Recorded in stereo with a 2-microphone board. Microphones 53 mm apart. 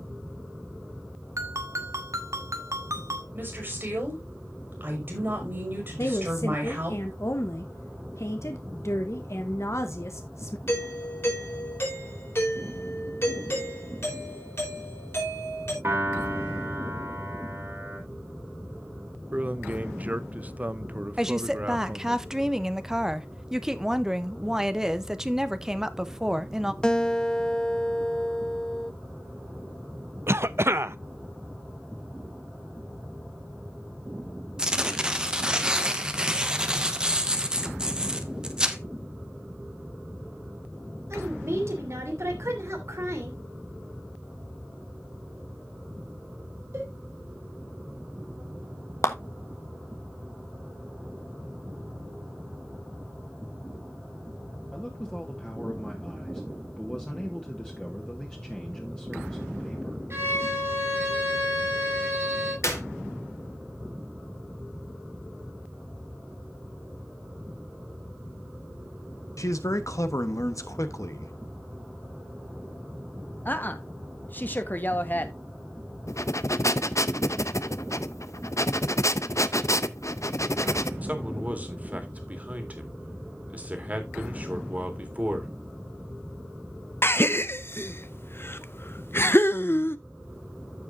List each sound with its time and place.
1.4 s a ringtone: 80° right, 1.2 m
3.3 s a woman speaking: 45° right (ahead or behind), 5 m
6.0 s a woman speaking: 65° left (ahead or behind), 1.0 m
10.7 s a doorbell: 55° left (ahead or behind), 5 m
15.8 s a piano: 55° right (ahead or behind), 4 m
19.3 s a man speaking: 30° right (ahead or behind), 0.6 m
21.2 s a woman speaking: 10° right (ahead or behind), 0.7 m
26.8 s a guitar: 10° left (ahead or behind), 0.5 m
30.3 s a cough: 55° right (ahead or behind), 0.6 m
34.6 s tearing paper: 15° right (ahead or behind), 0.9 m
41.1 s a woman speaking: 60° right (ahead or behind), 3 m
46.7 s a cowbell: 60° right (ahead or behind), 5.5 m
49.0 s a clap: 70° left (ahead or behind), 1.2 m
54.7 s a man speaking: 20° left (ahead or behind), 1.7 m
60.1 s a violin: 50° right (ahead or behind), 8 m
62.6 s a clap: 70° left (ahead or behind), 2.5 m
69.4 s a man speaking: 80° left, 1.1 m
73.5 s a woman speaking: 35° left (ahead or behind), 1.3 m
76.1 s breathing: 75° left (ahead or behind), 0.5 m
81.0 s a man speaking: 30° right (ahead or behind), 1.9 m
87.0 s a gasp: 50° left (ahead or behind), 0.5 m